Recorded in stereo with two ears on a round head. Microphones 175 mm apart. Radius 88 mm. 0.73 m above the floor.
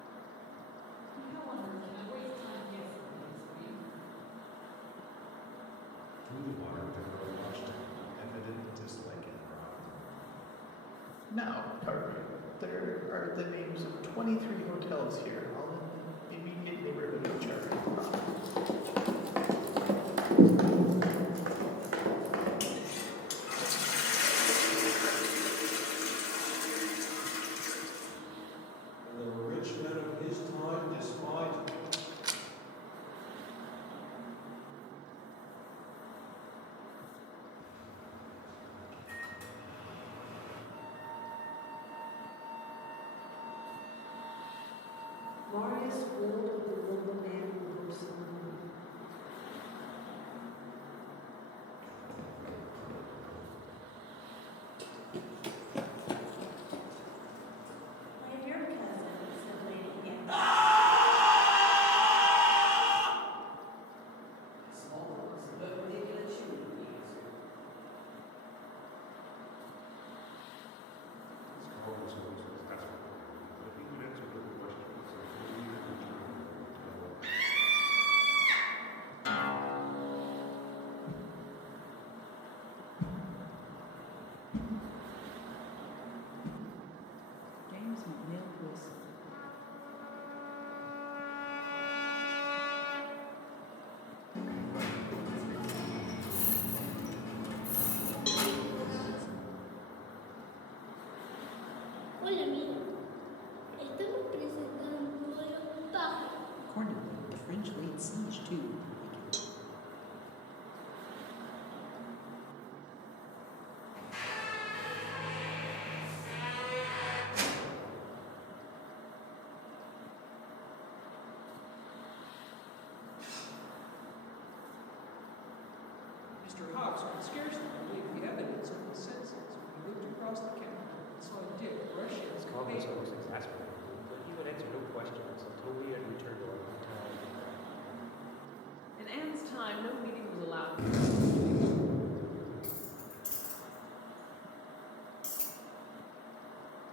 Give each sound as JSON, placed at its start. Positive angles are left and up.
{"t": 1.1, "sound": "a man speaking", "side_deg": 5, "distance_m": 2.5}
{"t": 6.2, "sound": "a man speaking", "side_deg": 75, "distance_m": 1.8}
{"t": 9.8, "sound": "a whoosh", "side_deg": -80, "distance_m": 3.0}
{"t": 11.3, "sound": "a man speaking", "side_deg": 25, "distance_m": 1.0}
{"t": 17.2, "sound": "running footsteps", "side_deg": 50, "distance_m": 1.6}
{"t": 22.6, "sound": "a toilet flushing", "side_deg": 55, "distance_m": 1.2}
{"t": 29.1, "sound": "a man speaking", "side_deg": 20, "distance_m": 2.5}
{"t": 31.7, "sound": "a rattle", "side_deg": -20, "distance_m": 0.6}
{"t": 37.6, "sound": "a microwave", "side_deg": -15, "distance_m": 2.0}
{"t": 40.7, "sound": "a flute", "side_deg": -35, "distance_m": 3.0}
{"t": 45.5, "sound": "a woman speaking", "side_deg": 55, "distance_m": 3.5}
{"t": 51.8, "sound": "footsteps", "side_deg": -30, "distance_m": 2.5}
{"t": 54.8, "sound": "running footsteps", "side_deg": -55, "distance_m": 1.2}
{"t": 58.2, "sound": "a woman speaking", "side_deg": 55, "distance_m": 3.0}
{"t": 60.3, "sound": "a scream", "side_deg": -15, "distance_m": 1.7}
{"t": 64.6, "sound": "a man speaking", "side_deg": -55, "distance_m": 3.5}
{"t": 71.5, "sound": "a man speaking", "side_deg": 60, "distance_m": 1.8}
{"t": 77.2, "sound": "a scream", "side_deg": -60, "distance_m": 2.0}
{"t": 79.2, "sound": "a guitar", "side_deg": 60, "distance_m": 2.5}
{"t": 81.1, "sound": "a whoosh", "side_deg": 75, "distance_m": 2.5}
{"t": 87.7, "sound": "a woman speaking", "side_deg": 40, "distance_m": 0.6}
{"t": 89.3, "sound": "a trumpet", "side_deg": 65, "distance_m": 1.0}
{"t": 94.3, "sound": "a dropped coin", "side_deg": 15, "distance_m": 0.7}
{"t": 98.3, "sound": "a cowbell", "side_deg": 5, "distance_m": 1.7}
{"t": 102.2, "sound": "a child speaking", "side_deg": -70, "distance_m": 1.6}
{"t": 106.6, "sound": "a man speaking", "side_deg": 35, "distance_m": 0.9}
{"t": 109.3, "sound": "a cowbell", "side_deg": -35, "distance_m": 0.5}
{"t": 113.9, "sound": "a squeak", "side_deg": 0, "distance_m": 3.5}
{"t": 117.3, "sound": "a whoosh", "side_deg": -50, "distance_m": 1.3}
{"t": 123.2, "sound": "a zipper", "side_deg": -50, "distance_m": 2.5}
{"t": 126.4, "sound": "a woman speaking", "side_deg": 45, "distance_m": 1.5}
{"t": 132.3, "sound": "a man speaking", "side_deg": 20, "distance_m": 0.8}
{"t": 139.0, "sound": "a woman speaking", "side_deg": 5, "distance_m": 0.9}
{"t": 140.8, "sound": "a zipper", "side_deg": 60, "distance_m": 1.7}
{"t": 142.6, "sound": "keys jangling", "side_deg": 5, "distance_m": 3.0}